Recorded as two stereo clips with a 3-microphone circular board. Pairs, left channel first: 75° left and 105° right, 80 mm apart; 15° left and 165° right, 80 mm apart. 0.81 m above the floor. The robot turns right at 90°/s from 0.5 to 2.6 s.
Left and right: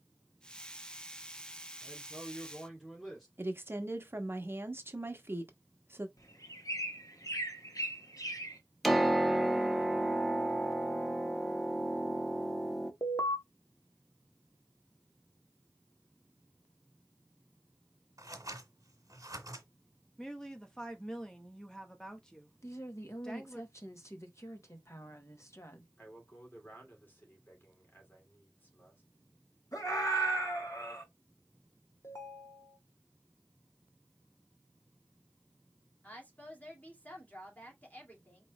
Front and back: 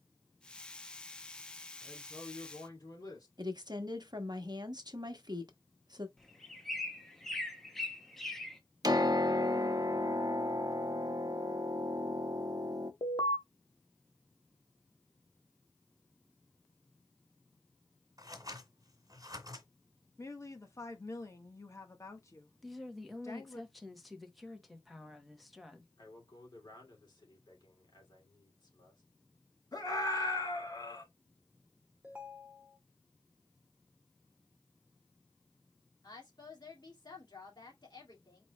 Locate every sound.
1.8 s a man speaking: 85° right, 2.5 m; by 3.3 s 15° right, 2.5 m
3.4 s a woman speaking: 160° right, 0.9 m
6.2 s a bird: 100° left, 0.9 m
8.8 s a piano: 165° left, 0.7 m
13.0 s an alarm: 30° left, 0.9 m
18.2 s scissors: 135° right, 1.3 m
20.2 s a woman speaking: 5° right, 1.1 m
22.6 s a woman speaking: 105° left, 1.2 m
26.0 s a man speaking: 10° left, 2.5 m
29.7 s a scream: 40° left, 3 m
32.0 s a ringtone: 120° left, 1.4 m
36.0 s a woman speaking: 5° left, 2 m